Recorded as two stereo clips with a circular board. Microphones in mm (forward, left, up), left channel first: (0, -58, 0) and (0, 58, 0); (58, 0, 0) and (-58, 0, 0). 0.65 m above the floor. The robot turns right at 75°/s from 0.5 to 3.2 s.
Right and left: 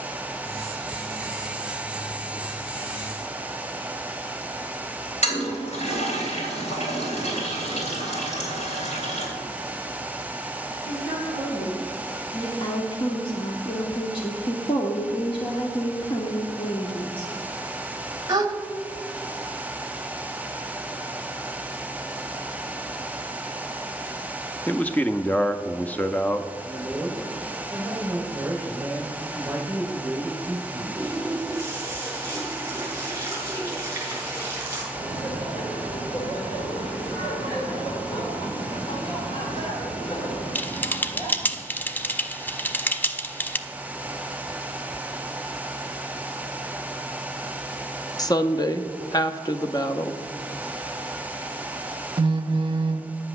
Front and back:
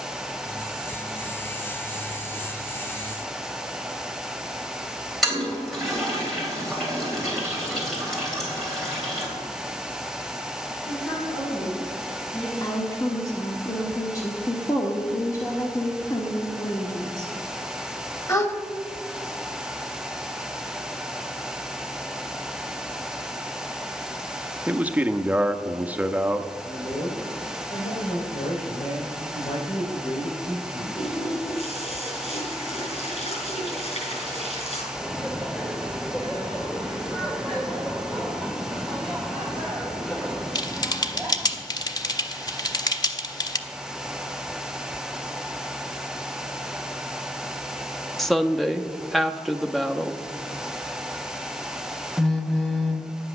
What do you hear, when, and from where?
5.2 s a toilet flushing: 90° right, 3.5 m
10.9 s a woman speaking: 65° right, 4.5 m
12.6 s a woman speaking: 55° right, 1.1 m
18.3 s a gasp: 55° left, 0.8 m
24.7 s a man speaking: 135° right, 0.5 m
26.6 s a man speaking: 25° left, 3 m
31.0 s a running tap: 15° left, 4.5 m
34.9 s laughter: 75° right, 2 m
40.5 s typing on a keyboard: 25° right, 0.6 m
48.2 s a woman speaking: 85° right, 0.6 m
52.2 s a phone buzzing: 80° left, 0.8 m